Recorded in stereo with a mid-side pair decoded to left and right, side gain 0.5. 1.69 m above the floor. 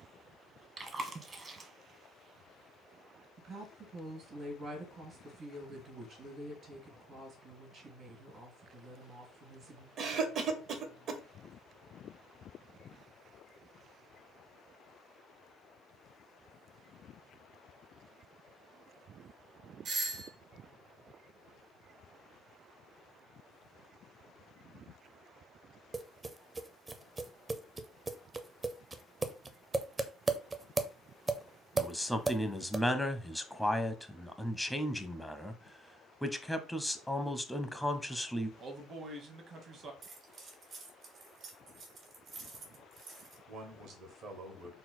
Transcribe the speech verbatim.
The path proposed lay right across the field into which Lily had taken Crosby when she made her offer to let him off from his engagement. Something in his manner, his quiet and unchanging manner, which kept us almost unconsciously all the boys in the countryside. One was the fellow with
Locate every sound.
0.8 s chewing: 40° right, 1.0 m
3.4 s a woman speaking: 60° right, 1.8 m
10.0 s a cough: 60° right, 1.0 m
19.9 s a doorbell: 50° right, 1.7 m
25.9 s tapping: 30° right, 0.6 m
31.8 s a man speaking: 5° right, 0.6 m
38.6 s a man speaking: 55° right, 1.2 m
40.0 s keys jangling: 55° right, 1.8 m
43.5 s a man speaking: 70° right, 1.5 m